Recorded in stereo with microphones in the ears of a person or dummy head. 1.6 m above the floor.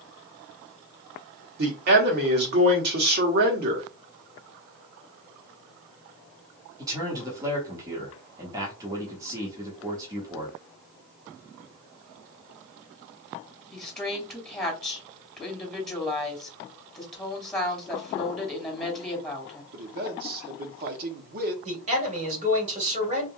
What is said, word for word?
The enemy is going to surrender. He turned to the flare computer and back to what he could see through the port's viewport. He strained to catch, to individualize, the tone sounds that floated in a medley about him. But events have been fighting with... The enemy is going to surrender.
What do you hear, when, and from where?
1.6 s a man speaking: 55° right (ahead or behind), 1.3 m
6.8 s a man speaking: 20° right (ahead or behind), 1.2 m
13.7 s a woman speaking: 5° left (ahead or behind), 2 m
19.7 s a man speaking: 50° right (ahead or behind), 1.1 m
21.6 s a man speaking: 40° right (ahead or behind), 2.5 m